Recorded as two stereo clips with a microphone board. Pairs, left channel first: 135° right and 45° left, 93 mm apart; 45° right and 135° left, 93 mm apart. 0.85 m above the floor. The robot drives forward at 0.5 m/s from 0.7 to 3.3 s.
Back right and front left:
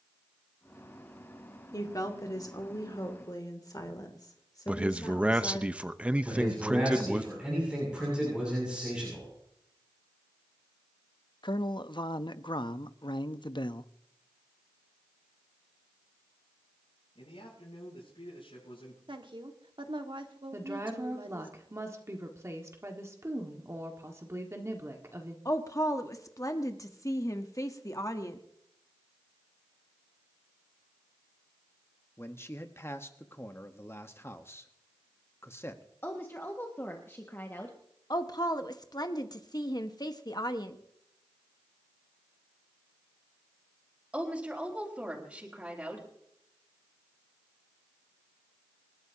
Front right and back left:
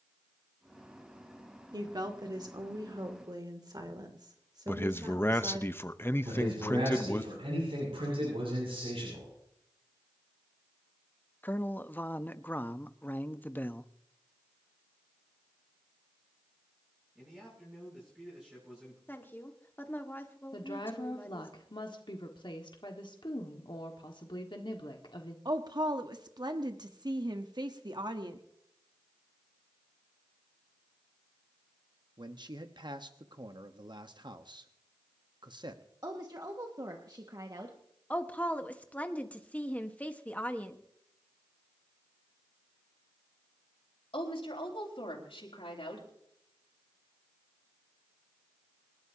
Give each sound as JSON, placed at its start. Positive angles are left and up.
{"t": 1.7, "sound": "a woman speaking", "azimuth_deg": 180, "distance_m": 1.7}
{"t": 4.7, "sound": "a man speaking", "azimuth_deg": -15, "distance_m": 0.7}
{"t": 6.2, "sound": "a man speaking", "azimuth_deg": 125, "distance_m": 6.5}
{"t": 11.4, "sound": "a man speaking", "azimuth_deg": -115, "distance_m": 0.7}
{"t": 17.1, "sound": "a man speaking", "azimuth_deg": -145, "distance_m": 8.5}
{"t": 19.1, "sound": "a woman speaking", "azimuth_deg": 20, "distance_m": 1.7}
{"t": 20.5, "sound": "a woman speaking", "azimuth_deg": -15, "distance_m": 1.6}
{"t": 25.4, "sound": "a woman speaking", "azimuth_deg": 175, "distance_m": 1.1}
{"t": 32.2, "sound": "a man speaking", "azimuth_deg": 165, "distance_m": 1.1}
{"t": 36.0, "sound": "a woman speaking", "azimuth_deg": 165, "distance_m": 1.5}
{"t": 38.1, "sound": "a woman speaking", "azimuth_deg": -115, "distance_m": 1.2}
{"t": 44.1, "sound": "a woman speaking", "azimuth_deg": -30, "distance_m": 4.5}